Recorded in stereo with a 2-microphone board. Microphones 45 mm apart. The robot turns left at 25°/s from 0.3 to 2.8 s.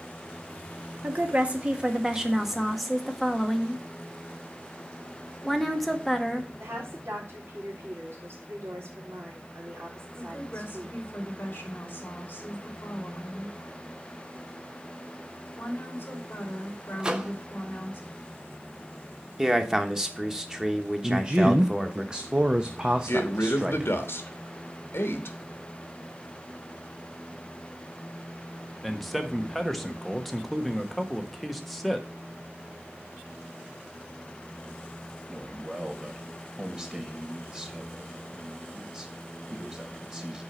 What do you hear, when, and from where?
1.0 s a woman speaking: 135° right, 1.2 m; by 6.5 s straight behind, 1.2 m
6.6 s a woman speaking: 75° right (ahead or behind), 3.5 m
10.2 s a woman speaking: 45° left (ahead or behind), 3 m
17.0 s a microwave: 20° right (ahead or behind), 0.8 m
19.4 s a man speaking: 10° right (ahead or behind), 1.0 m
21.0 s a man speaking: 20° right (ahead or behind), 0.7 m
23.0 s a man speaking: 60° left (ahead or behind), 1.4 m
28.8 s a man speaking: centre (ahead or behind), 1.1 m
35.3 s a man speaking: 20° right (ahead or behind), 1.8 m